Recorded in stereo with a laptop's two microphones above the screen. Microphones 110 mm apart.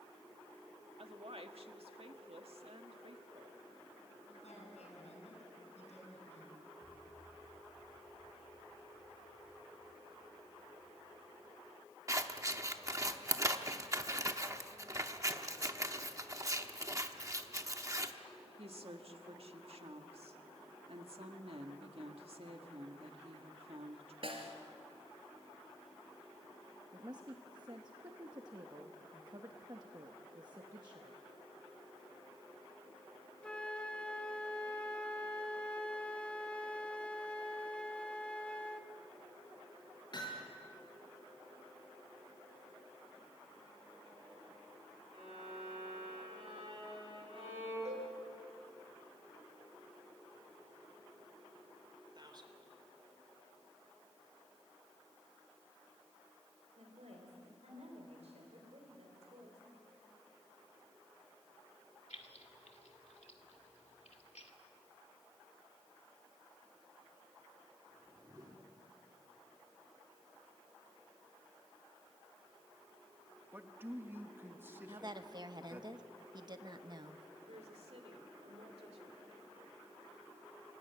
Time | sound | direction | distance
1.0 | a woman speaking | 60° right (ahead or behind) | 1.6 m
4.3 | a woman speaking | 80° left | 8 m
6.8 | an explosion | 75° left (ahead or behind) | 2.0 m
12.1 | scissors | 30° right (ahead or behind) | 0.8 m
18.6 | a woman speaking | 60° right (ahead or behind) | 1.8 m
24.2 | a snare drum | 55° right (ahead or behind) | 2.5 m
26.9 | a woman speaking | 40° right (ahead or behind) | 0.9 m
33.4 | a flute | 10° left (ahead or behind) | 0.8 m
40.1 | hammering | 40° left (ahead or behind) | 6 m
45.1 | a violin | 50° right (ahead or behind) | 8 m
47.9 | a cowbell | 80° right | 8.5 m
52.1 | a man speaking | 40° right (ahead or behind) | 3.5 m
56.8 | a woman speaking | 70° right (ahead or behind) | 3.5 m
62.1 | keys jangling | 85° left | 1.9 m
67.9 | a whoosh | 35° right (ahead or behind) | 3 m
73.5 | a man speaking | 20° right (ahead or behind) | 1.6 m
74.9 | a woman speaking | 40° right (ahead or behind) | 1.1 m
77.5 | a woman speaking | 65° right (ahead or behind) | 2 m